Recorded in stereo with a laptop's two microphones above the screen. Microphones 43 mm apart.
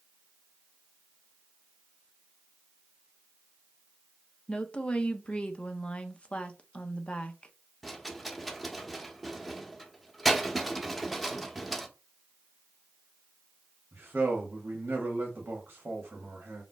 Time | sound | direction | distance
4.5 | a woman speaking | 25° left (ahead or behind) | 0.7 m
7.8 | a rattle | centre (ahead or behind) | 0.8 m
13.9 | a man speaking | 70° right (ahead or behind) | 1.3 m